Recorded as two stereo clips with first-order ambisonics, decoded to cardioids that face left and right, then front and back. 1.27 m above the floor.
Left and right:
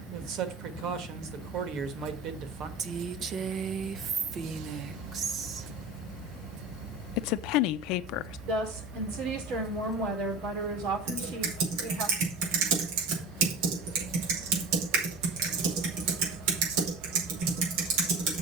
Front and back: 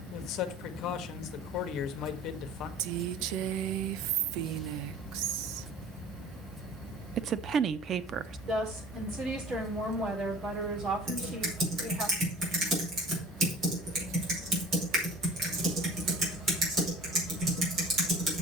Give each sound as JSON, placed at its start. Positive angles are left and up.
{"t": 0.1, "sound": "a man speaking", "azimuth_deg": -45, "distance_m": 1.5}
{"t": 2.8, "sound": "a woman speaking", "azimuth_deg": -155, "distance_m": 0.8}
{"t": 7.2, "sound": "a woman speaking", "azimuth_deg": 120, "distance_m": 0.7}
{"t": 8.5, "sound": "a woman speaking", "azimuth_deg": -120, "distance_m": 4.0}
{"t": 11.1, "sound": "typing on a keyboard", "azimuth_deg": -115, "distance_m": 4.5}